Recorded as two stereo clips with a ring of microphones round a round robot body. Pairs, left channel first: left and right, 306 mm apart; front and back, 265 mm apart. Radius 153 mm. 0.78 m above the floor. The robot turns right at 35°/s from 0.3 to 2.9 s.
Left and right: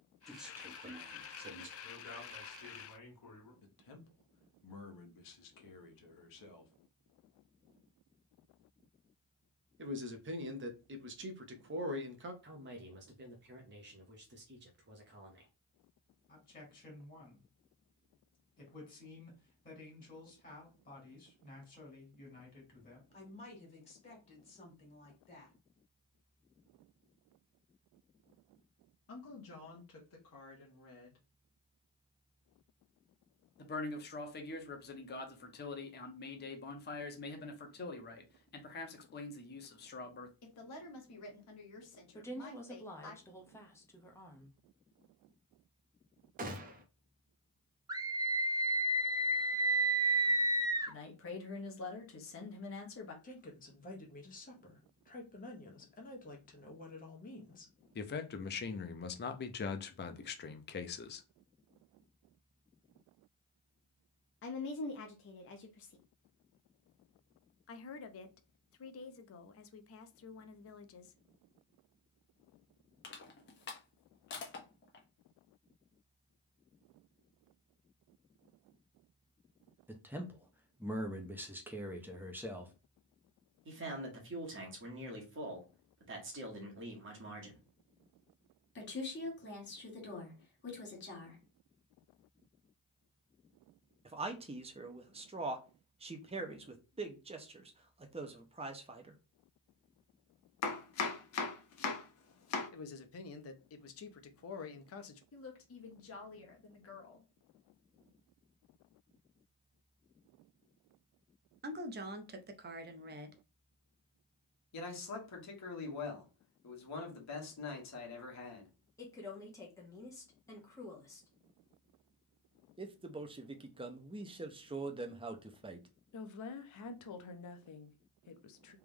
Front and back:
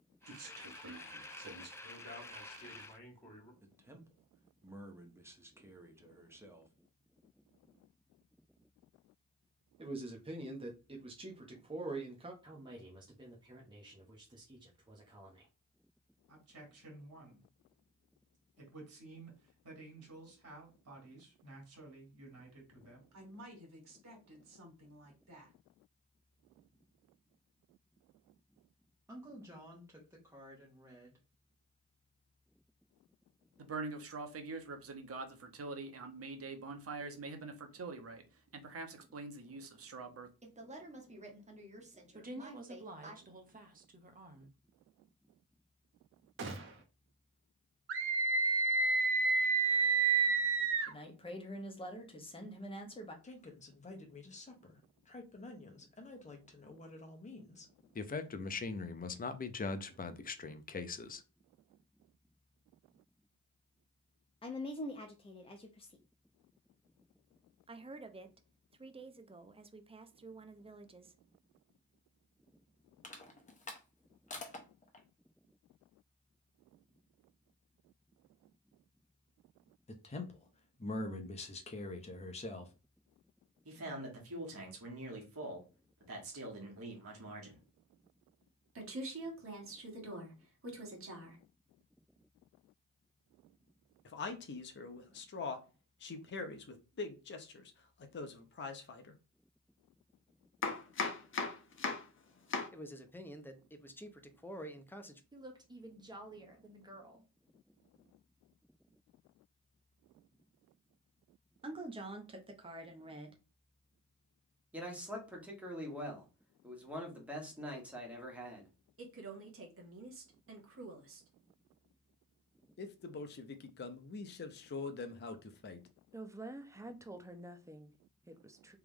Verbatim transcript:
Just take the name. Said he's no doubt I stated my inquiry. The temple, murmured Missus Carey to herself. It was his opinion that it was cheaper to quarry and cut. How mighty must have been the parent nation of which this Egypt was a colony. Objection one. It would seem that angels have bodies naturally united to them. I might have expected something like that. Uncle John took the card and read. The burning of straw figures representing gods of fertility on May Day bonfires may have been a fertility rite, and perhaps explains the use of straw birth. If the letter must be written under your censure, Virginia was obliged I... to hold fast to her arm. The knight prayed her in his letter to send him an answer by... Jenkins invited me to supper, tripe and onions, and I'd like to know what it all means. The effect of machinery must not be judged by the extreme cases. I'm amazingly agitated, as you perceive. I heard of it three days ago as we passed through one of the villages. The temple, murmured Missus Carey to herself. He found that the fuel tanks were nearly full, but that still didn't leave much margin. Bertuccio glanced through the door, which was ajar. If I tease her with a straw, she parries with big gestures, like those of a prize fighter. It was his opinion that it was cheaper to quarry and concentrate. He looked even jollier than the girl. Uncle John took the card and read. Yet I slept particularly well. It was one of the best nights I'd ever had. It could only take the meanest and cruelest. If the Bolsheviki come, we shall show them how to fight. Novlin had told her nothing. It was true.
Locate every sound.
0.3 s a man speaking: straight behind, 1.1 m; by 1.7 s 130° right, 1.1 m
1.8 s a man speaking: 30° left, 1.7 m; by 3.5 s 65° left, 1.7 m
3.6 s a man speaking: 100° left, 1.1 m
9.8 s a man speaking: 120° right, 0.8 m
12.4 s a man speaking: 115° right, 0.9 m
16.3 s a man speaking: 155° left, 2.5 m
23.1 s a woman speaking: 160° left, 2 m
29.1 s a woman speaking: 105° left, 1.1 m
33.6 s a man speaking: 150° left, 1.0 m
40.4 s a woman speaking: 120° left, 1.4 m
42.1 s a woman speaking: 165° left, 0.9 m
46.4 s a gunshot: 145° right, 0.7 m
47.9 s a scream: 165° right, 0.6 m
50.9 s a man speaking: 65° left, 1.3 m
53.2 s a woman speaking: 45° left, 1.1 m
58.0 s a man speaking: 45° left, 0.6 m
64.4 s a woman speaking: 60° left, 0.6 m
67.7 s a woman speaking: 115° left, 0.6 m
73.0 s crushing: 50° left, 1.1 m
79.9 s a man speaking: 15° right, 0.7 m
83.7 s a man speaking: 140° right, 1.6 m
88.8 s a woman speaking: 145° left, 2 m
94.0 s a man speaking: 25° right, 0.6 m
100.6 s chopping: 45° left, 0.9 m
102.7 s a man speaking: 80° left, 0.7 m
105.3 s a woman speaking: 110° left, 1.3 m
111.6 s a woman speaking: 120° right, 0.6 m
114.7 s a man speaking: 95° left, 1.5 m
119.0 s a woman speaking: 165° left, 1.3 m
122.8 s a man speaking: 25° right, 0.5 m
126.1 s a woman speaking: 100° left, 0.7 m